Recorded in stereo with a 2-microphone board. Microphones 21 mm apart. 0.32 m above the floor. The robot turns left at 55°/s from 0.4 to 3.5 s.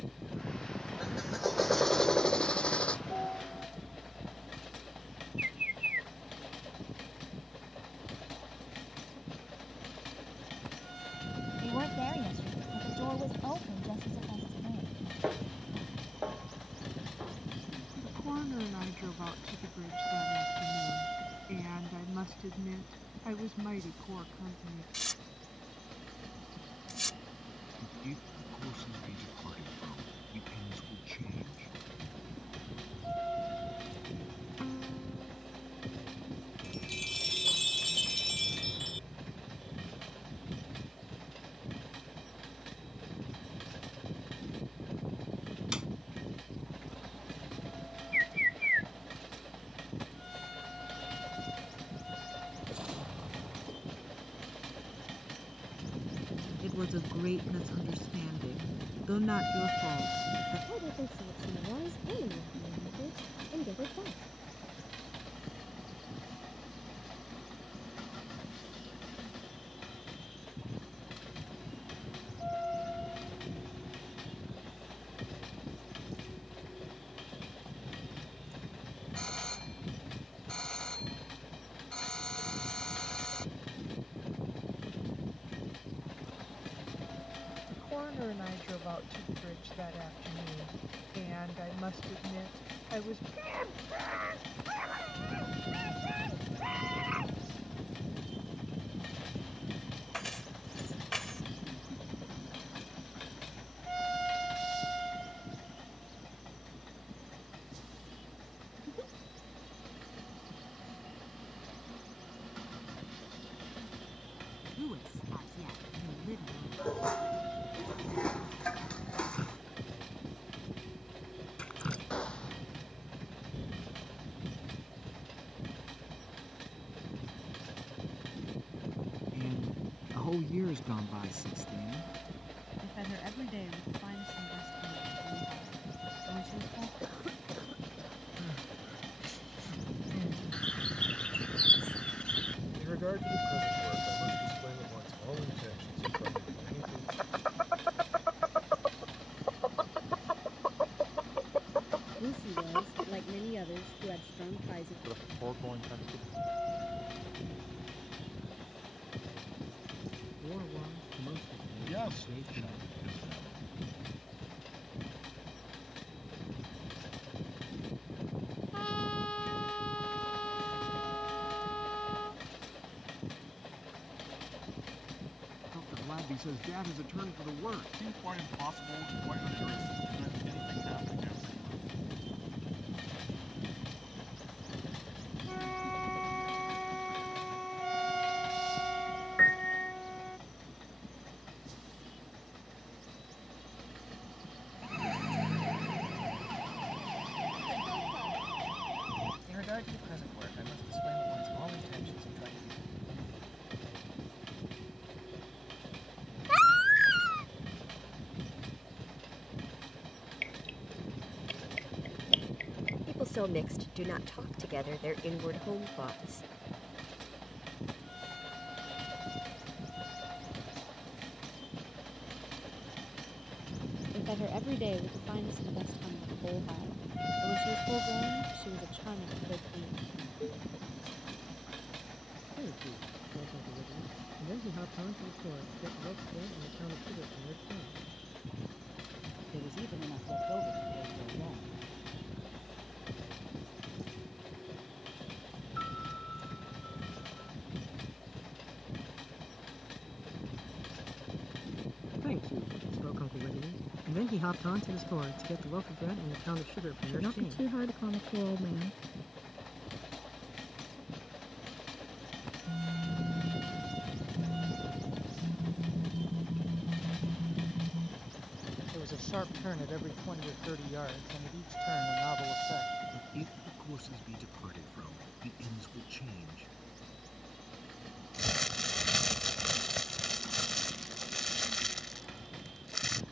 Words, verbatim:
They weren't there yet, but the door was open just as it was today. The coroner and I drove out to the bridge that afternoon, and I must admit, I was mighty poor company. If the person we departed from begins will change. It was a great misunderstanding, though not your fault. But whatever Saxon was, anyone can remember it and get it back. The coroner and I drove out to the bridge that afternoon, and I must admit, I was Lewis, as yet, knew little of... And a whole year has gone by since then. They fed her every day with the finest and best game that grew by, and when she was full... In regard to the present work, I must disclaim at once all intentions of trying to do anything... Lucy was, like many others who had strong ties... ...das foregoing excerpt. War was, to most of the nation, yes, a great thing. Shouted his men. Doctor Gladby says Dad has a turn for the worse. It seemed quite impossible and quite uninteresting to imagine anything happening after he left the island. In regard to the present work, I must disclaim at once all intentions of trying to do... People so mixed do not talk together their inward home thoughts. They fed her every day with the finest and best honey of the whole hive, and when she was full grown, she was a charming and good queen. Thank you, spoke Uncle Wiggily, and then he hopped on to the store to get the rope thread and a pound of sugar for Nurse Jane. There was even enough left over to pay for a run. Thank you, spoke Uncle Wiggily, and then he hopped on to the store to get the loaf of bread and a pound of sugar for Nurse Jane. It should not be too hard upon the poor old man. There was a sharp turn at every twenty or thirty yards, and at each turn a novel effect. But if the courses be departed from, the ends will change.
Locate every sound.
1.0 s a drill: 150° right; by 3.0 s 100° left
3.1 s a piano: 40° left (ahead or behind); by 3.7 s 25° left (ahead or behind)
5.4 s a bird: 60° right (ahead or behind)
11.6 s a woman speaking: 60° left (ahead or behind)
15.2 s a snare drum: 60° right (ahead or behind)
18.0 s a woman speaking: 65° right (ahead or behind)
24.9 s tearing paper: 20° left (ahead or behind)
27.8 s a man speaking: 15° right (ahead or behind)
34.6 s a guitar: 65° left (ahead or behind)
36.6 s a chime: 15° left (ahead or behind)
45.7 s a snare drum: 45° right (ahead or behind)
48.1 s a bird: 10° right (ahead or behind)
52.7 s an explosion: 50° right (ahead or behind)
56.6 s a woman speaking: 55° right (ahead or behind)
60.7 s a woman speaking: 30° left (ahead or behind)
79.2 s a doorbell: 45° left (ahead or behind)
87.7 s a woman speaking: 40° left (ahead or behind)
93.4 s a scream: 50° right (ahead or behind)
100.1 s keys jangling: 20° left (ahead or behind)
108.8 s a giggle: 55° left (ahead or behind)
114.8 s a woman speaking: 30° right (ahead or behind)
116.8 s dishes clattering: 65° left (ahead or behind)
119.2 s dripping: 75° left (ahead or behind)
122.1 s a gunshot: 55° left (ahead or behind)
123.5 s an explosion: 50° right (ahead or behind)
129.3 s a man speaking: 45° right (ahead or behind)
132.8 s a woman speaking: 20° right (ahead or behind)
137.0 s a cough: 45° right (ahead or behind)
138.4 s crying: 5° left (ahead or behind)
140.5 s a bird: 60° left (ahead or behind)
142.8 s a man speaking: 15° right (ahead or behind)
146.0 s laughter: 25° left (ahead or behind)
152.2 s a woman speaking: 65° left (ahead or behind)
155.1 s a man speaking: 85° right
160.4 s a man speaking: 30° right (ahead or behind)
161.8 s a man speaking: 55° left (ahead or behind)
168.7 s a trumpet: 65° left (ahead or behind)
175.7 s a man speaking: 50° right (ahead or behind)
178.0 s a man speaking: 25° right (ahead or behind)
185.5 s a flute: 10° left (ahead or behind)
189.4 s a piano: 85° left
194.8 s a siren: 20° right (ahead or behind); by 199.4 s 30° right (ahead or behind)
199.5 s a man speaking: 50° right (ahead or behind)
202.8 s a whoosh: 45° right (ahead or behind)
206.5 s a baby crying: 10° right (ahead or behind)
210.4 s dripping: 75° left (ahead or behind)
213.1 s a woman speaking: 15° left (ahead or behind)
224.1 s a woman speaking: 80° right
230.4 s a cowbell: 70° left (ahead or behind)
232.6 s a man speaking: 70° right (ahead or behind)
239.5 s a man speaking: 40° right (ahead or behind)
245.8 s a piano: 70° left (ahead or behind)
252.2 s a man speaking: 45° left (ahead or behind)
257.0 s a woman speaking: 65° left (ahead or behind)
262.5 s a phone buzzing: 75° right (ahead or behind)
268.9 s a man speaking: 45° left (ahead or behind)
273.1 s a man speaking: 10° left (ahead or behind)
278.3 s crumpling: 20° left (ahead or behind)